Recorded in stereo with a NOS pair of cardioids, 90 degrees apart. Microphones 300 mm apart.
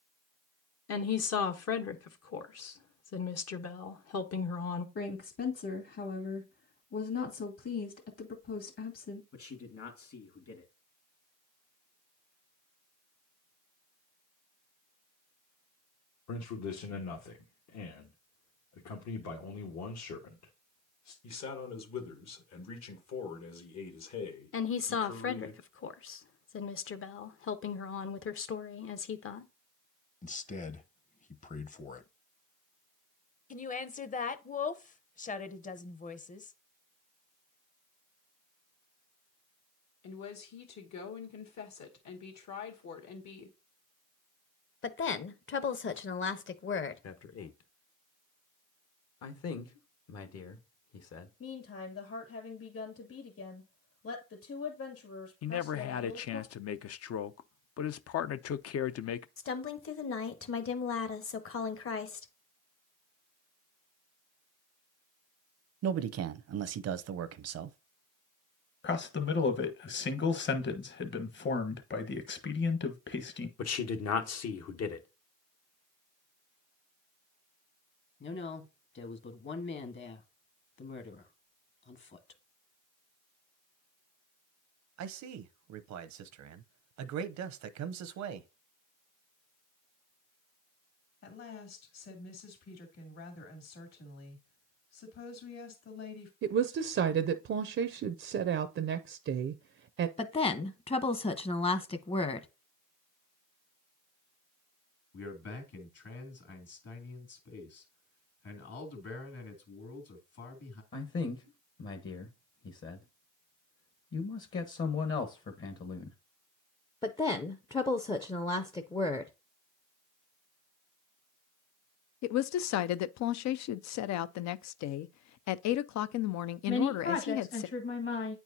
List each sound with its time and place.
0.9 s a woman speaking: 55° left, 1.2 m
5.0 s a woman speaking: 55° left, 2.5 m
9.3 s a man speaking: 50° left, 2 m
16.3 s a man speaking: 65° left, 1.5 m
21.2 s a man speaking: 60° left, 1.7 m
24.5 s a woman speaking: 50° left, 1.0 m
30.2 s a man speaking: 25° left, 0.9 m
33.5 s a woman speaking: 25° left, 0.8 m
40.0 s a woman speaking: 70° left, 2 m
44.8 s a woman speaking: 45° left, 1.0 m
47.0 s a man speaking: 55° left, 1.1 m
49.2 s a man speaking: 60° left, 1.3 m
51.4 s a woman speaking: 50° left, 2.5 m
55.4 s a man speaking: 55° left, 0.6 m
59.4 s a woman speaking: 50° left, 1.4 m
65.8 s a man speaking: 55° right, 0.7 m
68.8 s a man speaking: 40° left, 1.2 m
73.6 s a man speaking: 60° left, 1.2 m
78.2 s a woman speaking: 40° left, 1.4 m
85.0 s a man speaking: 70° right, 0.7 m
91.2 s a woman speaking: 60° left, 2.5 m
96.4 s a woman speaking: 45° right, 0.5 m
100.2 s a woman speaking: 20° left, 0.9 m
105.1 s a man speaking: 55° left, 2.5 m
110.9 s a man speaking: 45° left, 1.2 m
117.0 s a woman speaking: 15° left, 0.6 m
122.2 s a woman speaking: 70° left, 0.5 m
126.7 s a woman speaking: 45° left, 1.4 m